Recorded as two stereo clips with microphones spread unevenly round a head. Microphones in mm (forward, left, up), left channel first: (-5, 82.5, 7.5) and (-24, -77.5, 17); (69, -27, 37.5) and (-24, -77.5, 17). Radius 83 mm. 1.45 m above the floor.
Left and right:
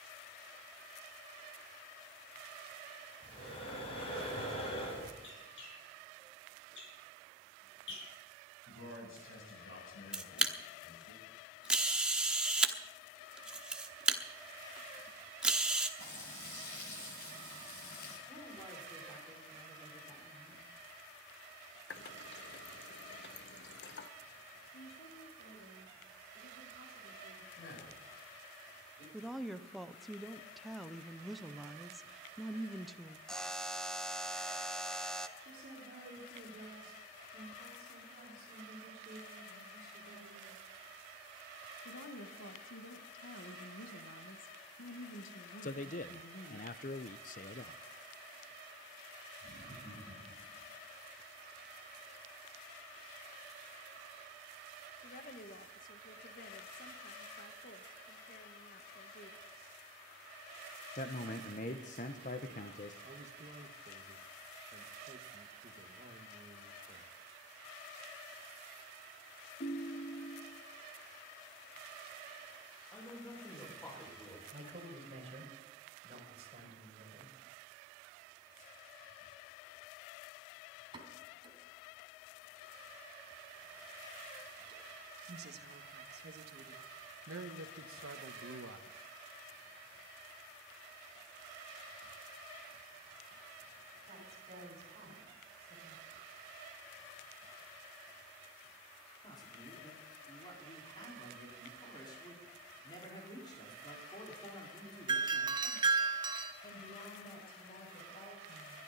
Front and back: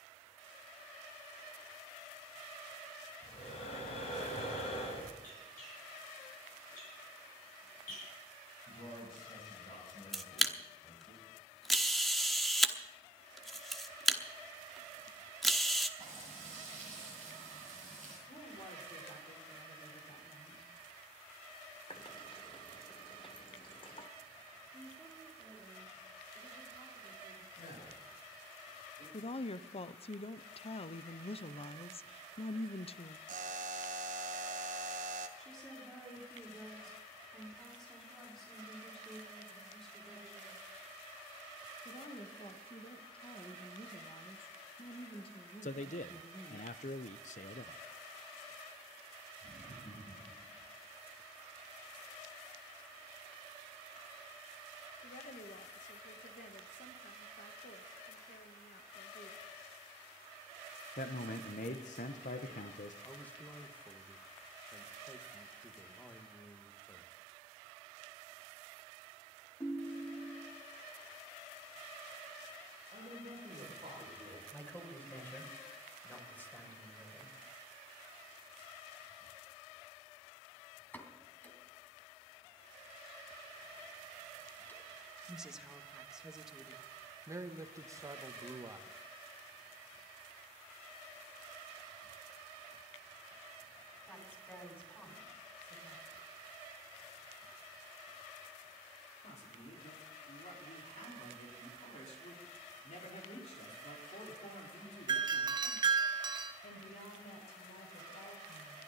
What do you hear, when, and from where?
3.2 s breathing: 25° left, 4 m
5.2 s a squeak: 60° left, 5.5 m
8.7 s a man speaking: 90° left, 8.5 m
10.1 s a camera shutter: 30° right, 1.0 m
16.0 s frying: 110° left, 10 m
18.3 s a woman speaking: 5° left, 4 m
21.9 s a running tap: 75° left, 0.7 m
24.7 s a woman speaking: 105° left, 4 m
27.6 s a man speaking: 45° left, 8 m
29.1 s a woman speaking: 5° right, 0.7 m
33.3 s a buzzer: 170° left, 0.8 m
35.4 s a woman speaking: 55° right, 5 m
41.9 s a woman speaking: 85° left, 1.5 m
45.6 s a man speaking: 35° left, 0.5 m
49.4 s laughter: 10° right, 9.5 m
55.0 s a woman speaking: 40° left, 1.4 m
61.0 s a man speaking: 35° left, 0.9 m
63.0 s a man speaking: 45° right, 1.6 m
69.6 s a ringtone: 75° left, 0.8 m
72.9 s a man speaking: 150° left, 6 m
74.5 s a man speaking: 45° right, 5 m
80.9 s a pop: 35° right, 3 m
85.3 s a woman speaking: 65° right, 1.7 m
87.3 s a man speaking: 90° right, 1.4 m
94.1 s a woman speaking: 45° right, 9.5 m
99.2 s a man speaking: 15° left, 4.5 m
105.1 s a doorbell: 155° right, 1.3 m
106.6 s a woman speaking: 20° left, 6 m